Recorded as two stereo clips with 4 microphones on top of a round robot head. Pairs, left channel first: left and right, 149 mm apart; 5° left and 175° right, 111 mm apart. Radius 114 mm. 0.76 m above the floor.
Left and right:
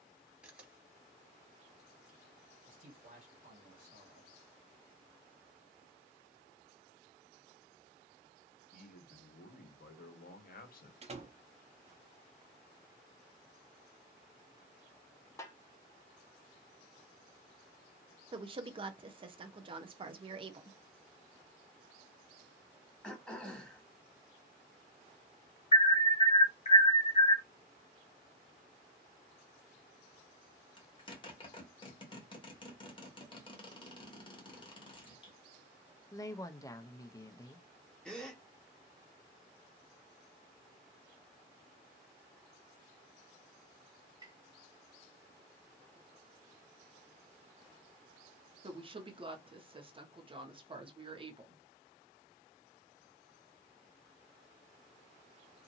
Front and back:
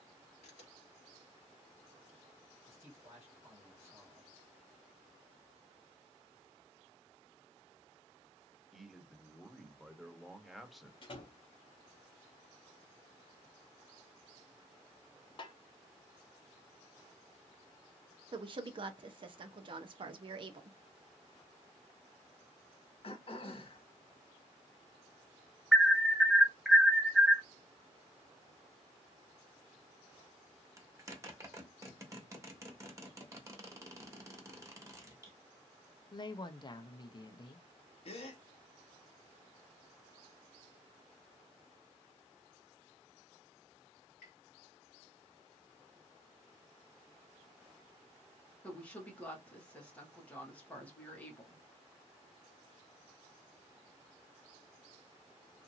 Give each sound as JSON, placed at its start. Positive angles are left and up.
{"t": 0.4, "sound": "a camera shutter", "azimuth_deg": -10, "distance_m": 0.8}
{"t": 2.6, "sound": "a man speaking", "azimuth_deg": -110, "distance_m": 1.6}
{"t": 8.7, "sound": "a man speaking", "azimuth_deg": 95, "distance_m": 0.9}
{"t": 11.0, "sound": "a door slam", "azimuth_deg": -45, "distance_m": 0.7}
{"t": 15.4, "sound": "a snare drum", "azimuth_deg": 25, "distance_m": 1.0}
{"t": 18.3, "sound": "a woman speaking", "azimuth_deg": -140, "distance_m": 0.7}
{"t": 23.0, "sound": "throat clearing", "azimuth_deg": 10, "distance_m": 1.4}
{"t": 25.7, "sound": "an alarm", "azimuth_deg": 90, "distance_m": 1.0}
{"t": 30.8, "sound": "a zipper", "azimuth_deg": 130, "distance_m": 1.3}
{"t": 36.1, "sound": "a woman speaking", "azimuth_deg": 30, "distance_m": 0.6}
{"t": 38.0, "sound": "a gasp", "azimuth_deg": 5, "distance_m": 1.0}
{"t": 44.2, "sound": "tapping", "azimuth_deg": -30, "distance_m": 1.1}
{"t": 48.6, "sound": "a woman speaking", "azimuth_deg": -65, "distance_m": 1.2}